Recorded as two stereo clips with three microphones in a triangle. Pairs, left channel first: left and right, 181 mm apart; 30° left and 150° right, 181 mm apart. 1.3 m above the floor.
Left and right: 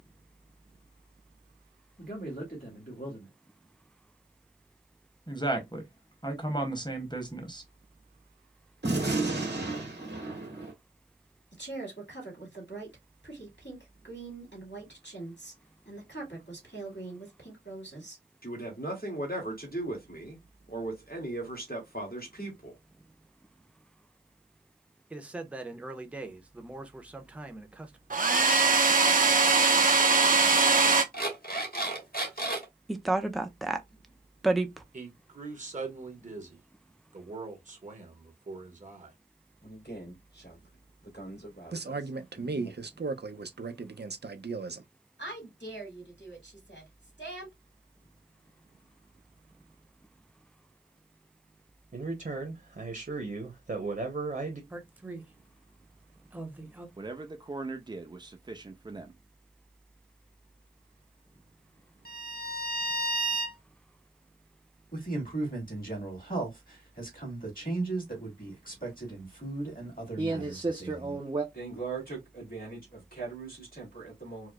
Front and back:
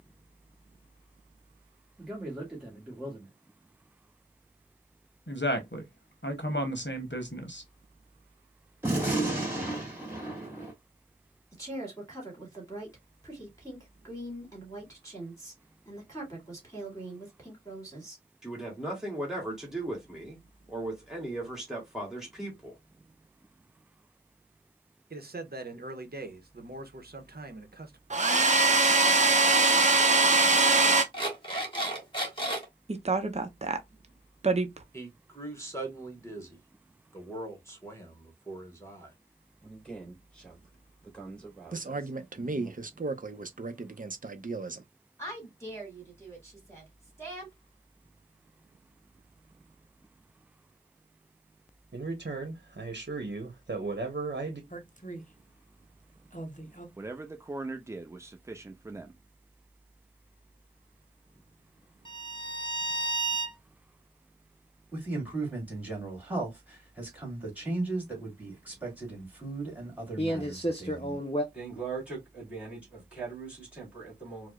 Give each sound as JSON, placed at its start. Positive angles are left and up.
{"t": 2.0, "sound": "a man speaking", "azimuth_deg": 125, "distance_m": 1.3}
{"t": 5.3, "sound": "a woman speaking", "azimuth_deg": 25, "distance_m": 0.7}
{"t": 8.8, "sound": "a gunshot", "azimuth_deg": -75, "distance_m": 1.8}
{"t": 11.5, "sound": "a woman speaking", "azimuth_deg": 100, "distance_m": 2.5}
{"t": 18.4, "sound": "a man speaking", "azimuth_deg": 125, "distance_m": 1.5}
{"t": 25.1, "sound": "a man speaking", "azimuth_deg": -175, "distance_m": 0.7}
{"t": 28.1, "sound": "a hair dryer", "azimuth_deg": -110, "distance_m": 0.6}
{"t": 31.1, "sound": "an alarm clock", "azimuth_deg": 85, "distance_m": 1.3}
{"t": 32.9, "sound": "a woman speaking", "azimuth_deg": 180, "distance_m": 0.6}
{"t": 34.9, "sound": "a man speaking", "azimuth_deg": -45, "distance_m": 1.2}
{"t": 39.6, "sound": "a man speaking", "azimuth_deg": 115, "distance_m": 2.0}
{"t": 41.7, "sound": "a man speaking", "azimuth_deg": -110, "distance_m": 0.6}
{"t": 45.2, "sound": "a woman speaking", "azimuth_deg": 105, "distance_m": 2.5}
{"t": 51.9, "sound": "a man speaking", "azimuth_deg": -125, "distance_m": 0.9}
{"t": 54.7, "sound": "a man speaking", "azimuth_deg": -10, "distance_m": 0.8}
{"t": 57.0, "sound": "a man speaking", "azimuth_deg": -95, "distance_m": 0.5}
{"t": 62.0, "sound": "a violin", "azimuth_deg": 85, "distance_m": 0.7}
{"t": 64.9, "sound": "a man speaking", "azimuth_deg": 130, "distance_m": 2.0}
{"t": 70.2, "sound": "a man speaking", "azimuth_deg": -30, "distance_m": 0.6}
{"t": 71.5, "sound": "a man speaking", "azimuth_deg": 130, "distance_m": 2.0}